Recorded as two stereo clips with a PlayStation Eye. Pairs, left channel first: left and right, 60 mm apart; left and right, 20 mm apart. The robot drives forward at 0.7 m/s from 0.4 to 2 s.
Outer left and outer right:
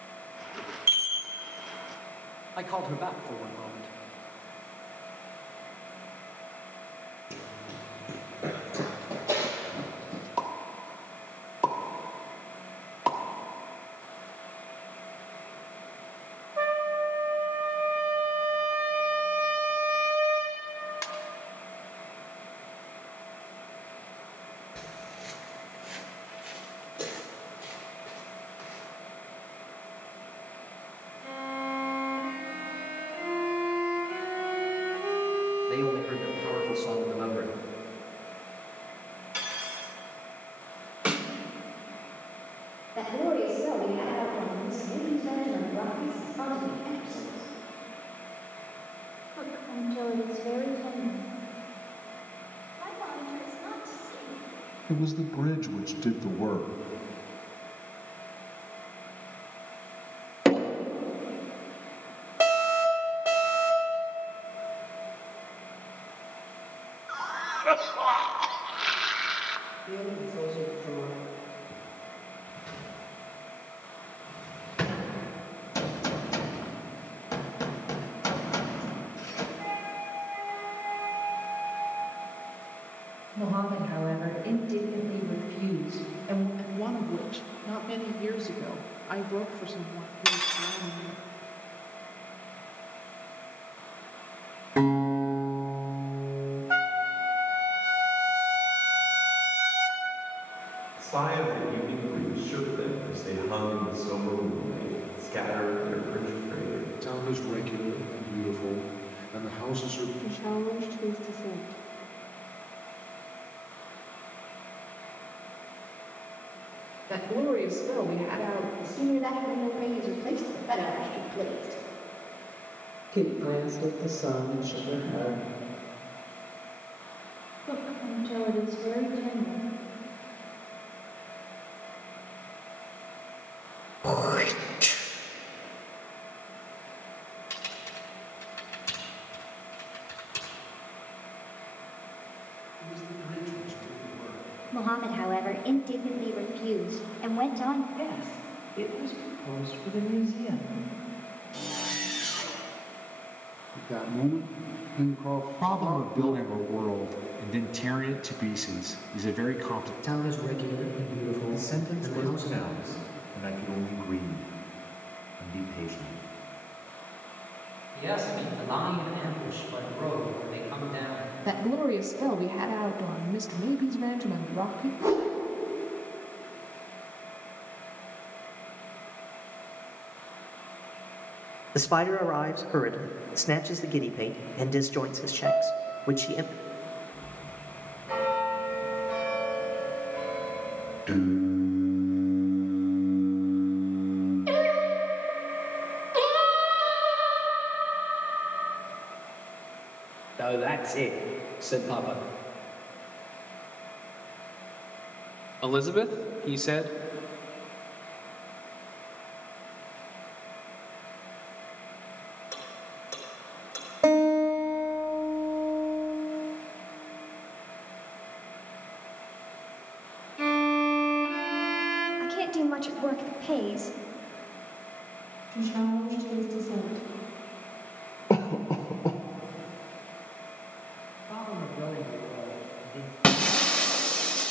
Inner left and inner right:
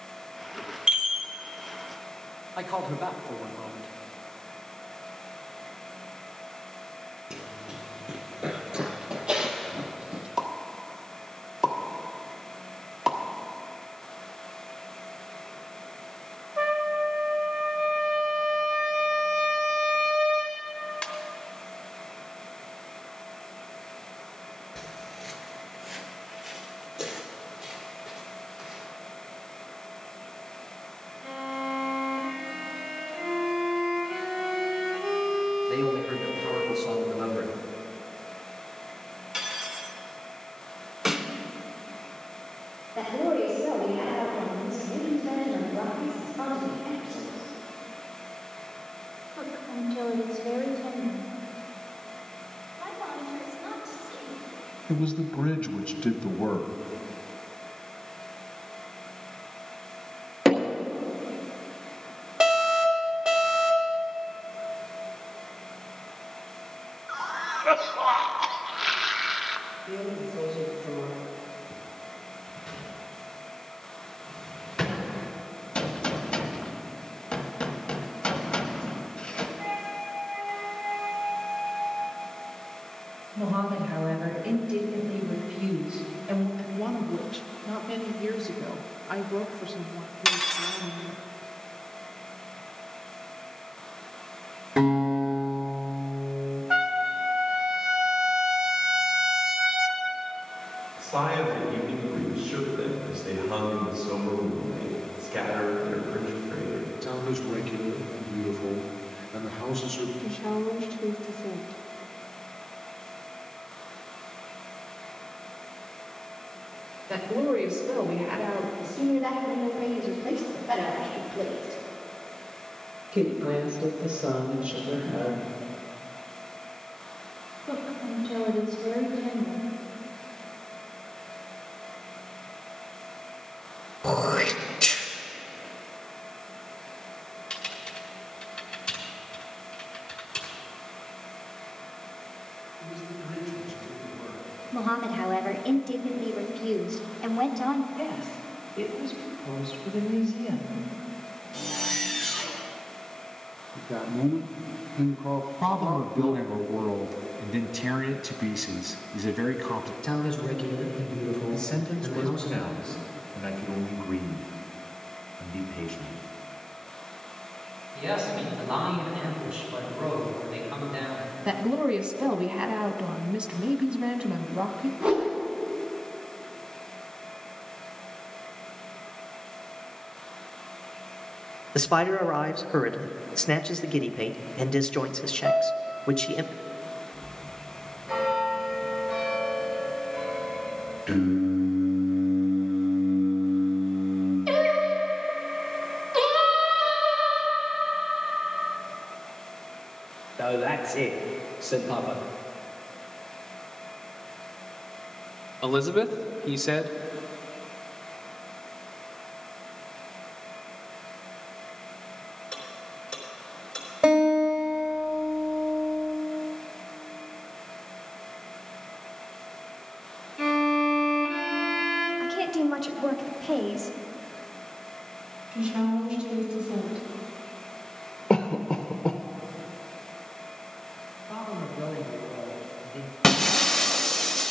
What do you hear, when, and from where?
0.9 s a chime: 50° right (ahead or behind), 1.6 m; by 1.2 s 55° right (ahead or behind), 1.5 m
2.6 s a man speaking: 10° right (ahead or behind), 1.2 m
7.3 s running footsteps: 45° right (ahead or behind), 1.8 m; by 10.3 s 65° right (ahead or behind), 3 m
10.4 s a pop: 25° right (ahead or behind), 1.4 m
16.6 s a trumpet: 75° right (ahead or behind), 3 m
21.0 s a ringtone: 65° left (ahead or behind), 1.1 m
24.8 s footsteps: 15° left (ahead or behind), 1.3 m; by 28.9 s 45° right (ahead or behind), 3.5 m
31.2 s a violin: 40° right (ahead or behind), 2.5 m
35.7 s a man speaking: 15° right (ahead or behind), 2.5 m
39.3 s cutlery clinking: 40° right (ahead or behind), 2.5 m
41.0 s a snare drum: 25° right (ahead or behind), 1.1 m
43.0 s a woman speaking: 5° left (ahead or behind), 5.5 m
49.3 s a woman speaking: 40° left (ahead or behind), 3.5 m
52.8 s a woman speaking: 40° right (ahead or behind), 5.5 m
54.9 s a man speaking: 85° left, 0.8 m
60.5 s hammering: centre (ahead or behind), 2 m
62.4 s an alarm: 50° right (ahead or behind), 2.5 m
67.1 s a cough: 10° right (ahead or behind), 0.5 m
69.9 s a drawer: 15° left (ahead or behind), 3.5 m
75.8 s a gunshot: 70° left (ahead or behind), 1.2 m
79.6 s a flute: 60° right (ahead or behind), 6 m
83.3 s a woman speaking: 75° right (ahead or behind), 2.5 m
86.6 s a woman speaking: 10° left (ahead or behind), 0.8 m
90.2 s cutlery clinking: 15° left (ahead or behind), 1.0 m
94.8 s a guitar: 45° right (ahead or behind), 3 m
96.7 s a trumpet: 50° right (ahead or behind), 0.8 m
101.0 s a man speaking: 50° right (ahead or behind), 5.5 m
107.0 s a man speaking: 10° left (ahead or behind), 3 m
110.2 s a woman speaking: 45° left (ahead or behind), 0.6 m
117.1 s a woman speaking: 60° right (ahead or behind), 4 m
118.8 s a woman speaking: 25° right (ahead or behind), 3 m
123.1 s a woman speaking: 85° right, 5 m
127.6 s a woman speaking: 30° left (ahead or behind), 1.8 m
134.0 s throat clearing: 35° left (ahead or behind), 1.2 m
137.5 s typing on a keyboard: 55° left (ahead or behind), 2.0 m
142.8 s a man speaking: 15° right (ahead or behind), 4.5 m
144.7 s a woman speaking: 25° left (ahead or behind), 1.0 m
148.0 s a woman speaking: 25° left (ahead or behind), 3.5 m
151.5 s a zipper: centre (ahead or behind), 2 m
153.8 s a man speaking: 15° right (ahead or behind), 0.7 m
155.6 s a man speaking: 10° right (ahead or behind), 0.5 m
160.0 s a man speaking: 45° left (ahead or behind), 3 m
161.5 s a man speaking: 50° left (ahead or behind), 1.7 m
167.9 s a man speaking: 55° right (ahead or behind), 4 m
171.4 s a woman speaking: 75° right (ahead or behind), 1.1 m
175.0 s a whoosh: 80° right, 5 m
181.8 s a man speaking: 45° left (ahead or behind), 0.6 m
185.4 s a piano: 65° right (ahead or behind), 2.5 m
187.1 s a bell: 30° right (ahead or behind), 5.5 m
191.1 s singing: 15° right (ahead or behind), 4.5 m
194.5 s singing: 35° right (ahead or behind), 1.1 m
200.4 s a man speaking: 5° right (ahead or behind), 2.5 m
205.6 s a man speaking: 10° left (ahead or behind), 0.7 m
212.5 s ticking: 50° left (ahead or behind), 4 m
214.0 s a guitar: 65° right (ahead or behind), 3 m
220.4 s a violin: 10° right (ahead or behind), 3 m
222.2 s a woman speaking: 5° left (ahead or behind), 0.9 m
225.5 s a woman speaking: 80° right, 4.5 m
228.3 s a cough: 65° left (ahead or behind), 0.5 m
231.3 s a man speaking: 35° left (ahead or behind), 2.5 m
233.2 s breaking glass: 20° left (ahead or behind), 0.8 m